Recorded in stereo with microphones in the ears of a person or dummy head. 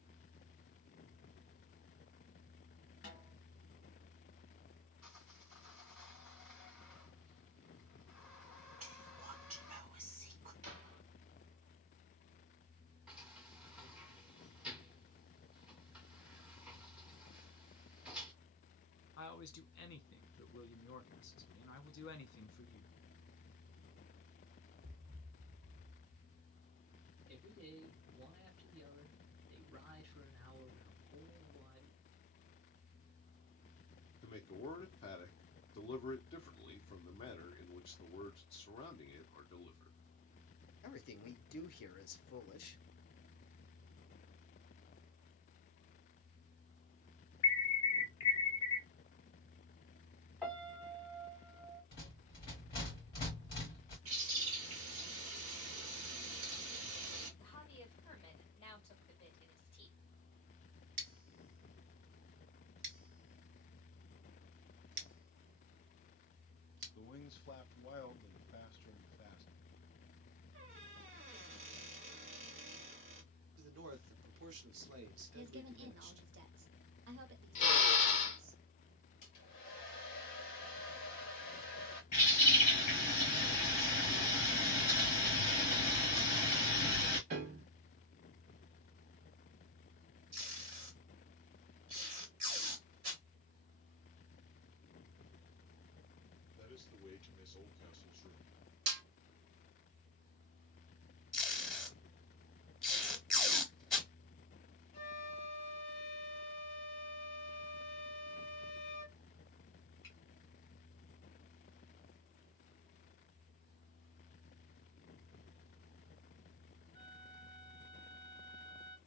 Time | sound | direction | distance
3.0 | a snare drum | 30° left (ahead or behind) | 1.7 m
5.0 | sawing | centre (ahead or behind) | 2.5 m
8.8 | whispering | 40° right (ahead or behind) | 1.0 m
10.6 | a gunshot | 35° right (ahead or behind) | 1.5 m
13.1 | a sliding door | 10° right (ahead or behind) | 0.7 m
19.2 | a man speaking | 60° left (ahead or behind) | 1.0 m
24.8 | a thud | 30° right (ahead or behind) | 1.7 m
27.3 | a man speaking | 5° left (ahead or behind) | 1.9 m
34.2 | a man speaking | 30° left (ahead or behind) | 0.8 m
40.8 | a man speaking | 55° left (ahead or behind) | 0.6 m
47.4 | an alarm | 20° left (ahead or behind) | 0.5 m
50.4 | a piano | 5° left (ahead or behind) | 1.3 m
51.9 | a rattle | 25° left (ahead or behind) | 2.5 m
54.0 | a bird | 80° right | 1.0 m
57.4 | a woman speaking | 30° left (ahead or behind) | 1.7 m
61.0 | scissors | 70° right (ahead or behind) | 1.3 m
67.0 | a man speaking | 55° left (ahead or behind) | 0.6 m
70.5 | a squeak | 45° right (ahead or behind) | 0.9 m
73.6 | a man speaking | 85° right | 0.8 m
75.3 | a woman speaking | 70° right (ahead or behind) | 0.9 m
77.5 | a drill | 45° left (ahead or behind) | 0.8 m
79.2 | a hair dryer | 35° left (ahead or behind) | 1.2 m
82.1 | a bird | 45° left (ahead or behind) | 2 m
87.3 | a piano | 40° right (ahead or behind) | 0.8 m
90.3 | tape being pulled | 35° right (ahead or behind) | 1.5 m
96.6 | a man speaking | 30° left (ahead or behind) | 1.1 m
98.9 | a snare drum | 65° right (ahead or behind) | 0.8 m
101.3 | tape being pulled | centre (ahead or behind) | 0.9 m
104.9 | a flute | 40° left (ahead or behind) | 1.8 m
110.0 | a finger snap | 15° left (ahead or behind) | 1.7 m
116.9 | a flute | 25° left (ahead or behind) | 1.5 m